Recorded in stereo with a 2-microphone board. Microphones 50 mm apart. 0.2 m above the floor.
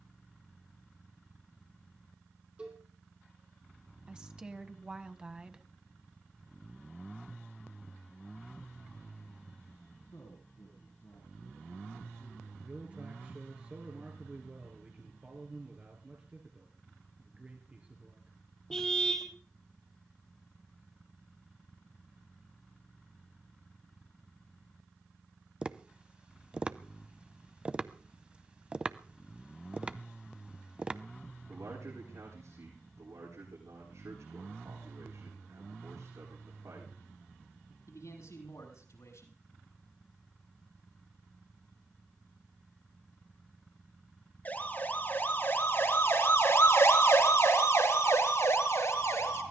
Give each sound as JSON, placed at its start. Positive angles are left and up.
{"t": 2.6, "sound": "a cowbell", "side_deg": -25, "distance_m": 8.0}
{"t": 4.1, "sound": "a woman speaking", "side_deg": -20, "distance_m": 1.2}
{"t": 10.1, "sound": "a man speaking", "side_deg": 65, "distance_m": 3.0}
{"t": 12.6, "sound": "a man speaking", "side_deg": -25, "distance_m": 3.5}
{"t": 18.7, "sound": "a car horn", "side_deg": 10, "distance_m": 3.5}
{"t": 25.6, "sound": "tapping", "side_deg": -20, "distance_m": 0.7}
{"t": 31.5, "sound": "a man speaking", "side_deg": -80, "distance_m": 9.5}
{"t": 37.9, "sound": "a man speaking", "side_deg": 80, "distance_m": 7.0}
{"t": 44.5, "sound": "a siren", "side_deg": 35, "distance_m": 2.5}